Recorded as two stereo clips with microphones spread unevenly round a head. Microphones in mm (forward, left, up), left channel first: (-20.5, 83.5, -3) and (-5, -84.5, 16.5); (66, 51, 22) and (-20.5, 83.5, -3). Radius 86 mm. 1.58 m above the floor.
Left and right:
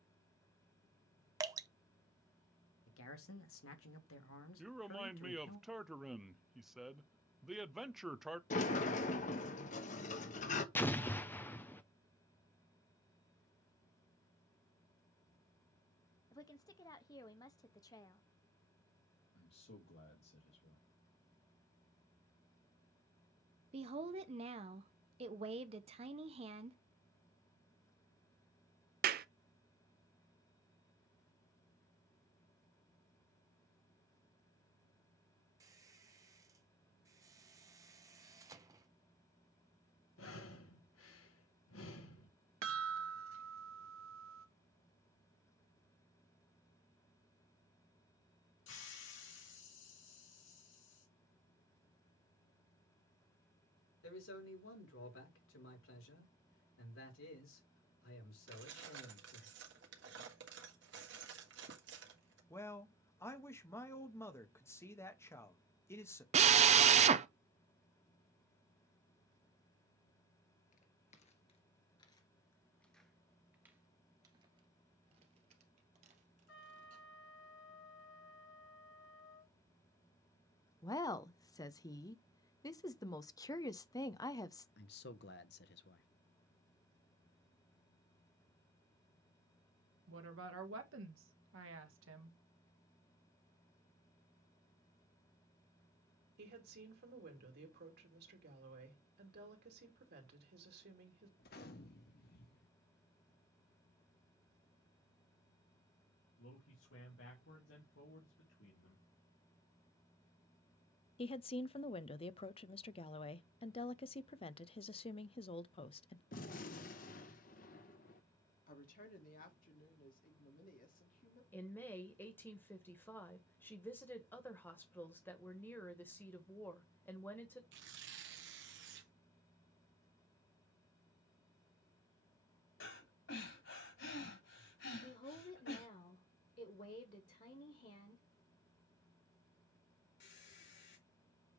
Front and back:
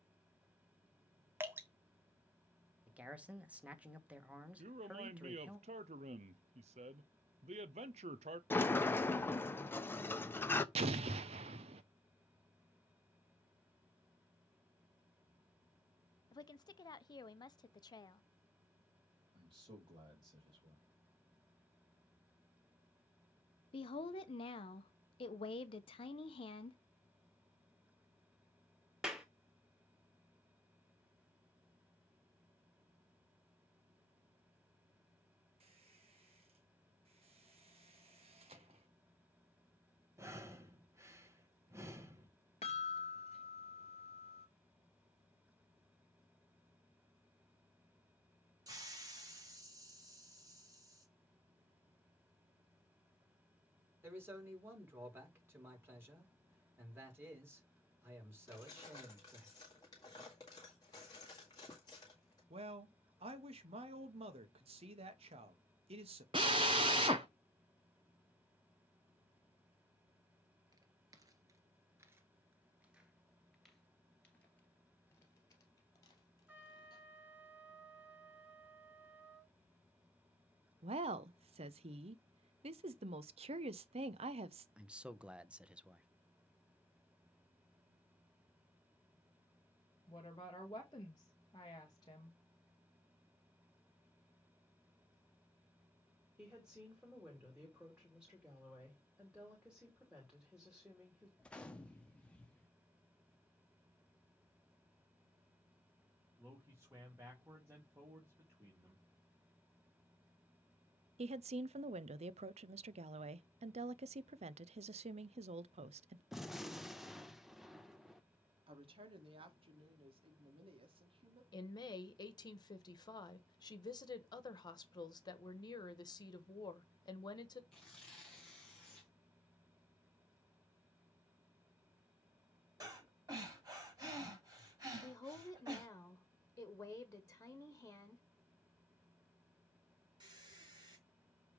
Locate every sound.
1.4 s dripping: 120° right, 0.5 m
2.9 s a man speaking: 80° left, 1.5 m
4.6 s a man speaking: 170° right, 0.5 m
8.5 s a sliding door: 45° left, 0.7 m
10.8 s an explosion: 175° left, 0.5 m
16.3 s a woman speaking: 25° left, 0.7 m
19.4 s a man speaking: 115° left, 2.5 m
23.7 s a woman speaking: 30° right, 0.8 m
29.0 s a clap: 105° right, 0.5 m
35.6 s a squeak: 150° right, 0.8 m
40.2 s breathing: 100° left, 1.5 m
42.6 s a chime: 75° right, 1.3 m
48.7 s a hiss: 110° left, 3 m
54.0 s a man speaking: 95° left, 4.5 m
58.5 s keys jangling: 80° right, 1.9 m
62.5 s a man speaking: 170° left, 1.3 m
66.3 s a drill: 135° right, 0.7 m
70.7 s footsteps: 120° left, 1.9 m; by 77.0 s 55° right, 3 m
76.5 s a trumpet: 80° left, 3 m
80.8 s a woman speaking: 165° left, 0.6 m
84.8 s a man speaking: 75° left, 0.8 m
90.1 s a woman speaking: 85° right, 1.7 m
96.4 s a woman speaking: 115° right, 3 m
101.4 s a gunshot: 55° left, 1.1 m
106.4 s a man speaking: 100° left, 2.5 m
111.2 s a woman speaking: 155° left, 0.5 m
116.3 s a gunshot: 60° left, 0.8 m
118.7 s a woman speaking: 140° left, 1.9 m
121.5 s a woman speaking: 15° left, 1.2 m
127.7 s tearing paper: 105° right, 1.3 m
132.8 s breathing: 110° left, 5 m
135.0 s a woman speaking: 45° left, 1.4 m
140.2 s a squeak: 115° left, 3 m